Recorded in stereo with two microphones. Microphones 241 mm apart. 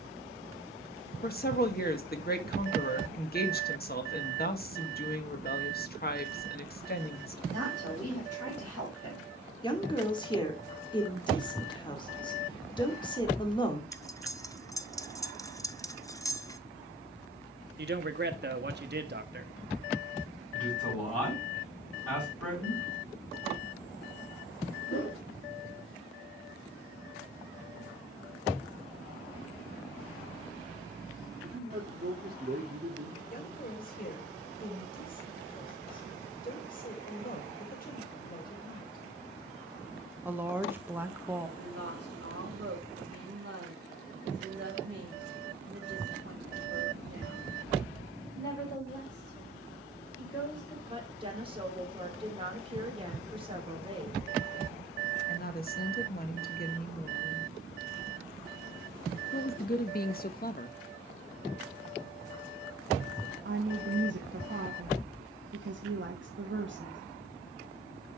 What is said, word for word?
For several years the great conqueror engaged himself in thus subduing rebellious tribes and extending his domain. That uh, we have tried to help him. Young girls here in decent houses don't sit alone. You don't regret, though, what you did, Doctor? Just a lot? asked Breton. Young girls here in decent houses don't sit alone with a gentleman late at night. A large black ball. We lost all hope of gaining love through love of me, and the disappointment broke down. Nevertheless, he goes to but Dennis Oglethorpe did not appear again for several days. And not a cent of money to get any more room. What was the good of being so clever? I made the music for Father because he likes the verses.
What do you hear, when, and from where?
1.2 s a woman speaking: 40° left (ahead or behind), 1.4 m
7.5 s a woman speaking: 80° left, 5 m
9.6 s a woman speaking: 20° left (ahead or behind), 2 m
13.9 s cutlery clinking: 15° left (ahead or behind), 0.5 m
17.8 s a man speaking: 45° right (ahead or behind), 1.1 m
20.5 s a man speaking: 70° left (ahead or behind), 7 m
24.9 s a whoosh: 70° left (ahead or behind), 3.5 m
31.4 s a man speaking: 40° right (ahead or behind), 1.8 m
33.3 s a woman speaking: 35° left (ahead or behind), 3 m
40.2 s a woman speaking: 10° right (ahead or behind), 1.0 m
41.6 s a woman speaking: 50° right (ahead or behind), 2.5 m
48.3 s a woman speaking: 45° left (ahead or behind), 6 m
50.9 s a woman speaking: 20° right (ahead or behind), 2.5 m
55.3 s a woman speaking: 40° left (ahead or behind), 1.4 m
59.3 s a woman speaking: 40° left (ahead or behind), 0.5 m
63.5 s a woman speaking: 50° right (ahead or behind), 1.2 m